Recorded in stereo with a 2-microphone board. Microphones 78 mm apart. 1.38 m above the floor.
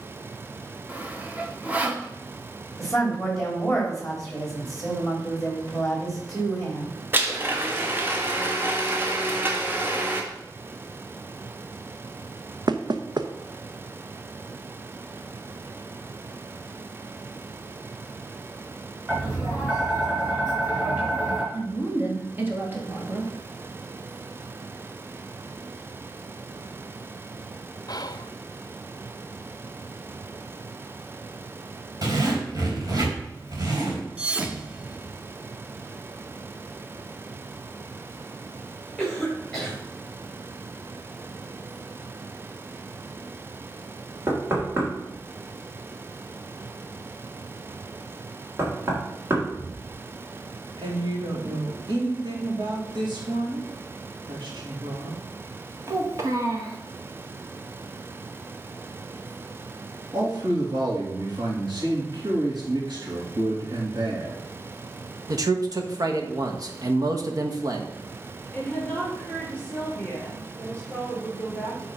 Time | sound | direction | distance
0.9 | sawing | 20° right (ahead or behind) | 1.1 m
2.8 | a woman speaking | 5° left (ahead or behind) | 3.5 m
7.1 | a blender | 25° right (ahead or behind) | 1.4 m
12.7 | knocking | 65° right (ahead or behind) | 0.8 m
19.1 | tapping | 15° right (ahead or behind) | 4 m
21.5 | a woman speaking | 25° right (ahead or behind) | 1.9 m
27.9 | whispering | 55° left (ahead or behind) | 0.5 m
32.0 | a zipper | 50° right (ahead or behind) | 3 m
34.2 | a thud | 15° right (ahead or behind) | 1.0 m
39.0 | a cough | centre (ahead or behind) | 5 m
44.3 | knocking | 30° right (ahead or behind) | 3.5 m
50.8 | a woman speaking | 80° right | 2.5 m
55.9 | a child speaking | 45° right (ahead or behind) | 1.8 m
60.1 | a man speaking | 65° right (ahead or behind) | 3 m
65.3 | a man speaking | 55° right (ahead or behind) | 1.3 m
68.5 | a woman speaking | 15° left (ahead or behind) | 4.5 m